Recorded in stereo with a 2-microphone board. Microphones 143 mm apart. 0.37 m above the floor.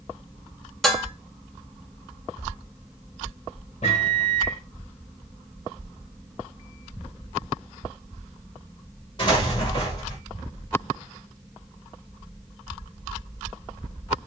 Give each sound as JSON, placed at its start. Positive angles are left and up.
{"t": 0.8, "sound": "dishes clattering", "side_deg": 0, "distance_m": 0.8}
{"t": 3.8, "sound": "a microwave", "side_deg": 55, "distance_m": 1.4}
{"t": 9.2, "sound": "an explosion", "side_deg": 40, "distance_m": 1.7}